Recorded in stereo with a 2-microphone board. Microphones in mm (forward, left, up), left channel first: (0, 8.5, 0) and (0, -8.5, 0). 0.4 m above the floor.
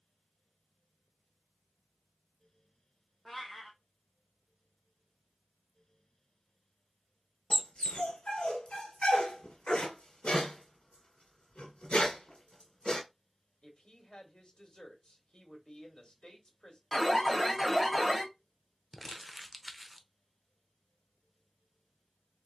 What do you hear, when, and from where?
3.2 s a cat meowing: 5° left (ahead or behind), 1.2 m
7.5 s a dog barking: 75° left (ahead or behind), 1.8 m
13.6 s a woman speaking: 50° left (ahead or behind), 1.8 m
16.9 s an alarm: centre (ahead or behind), 1.9 m
18.9 s crumpling: 5° right (ahead or behind), 0.7 m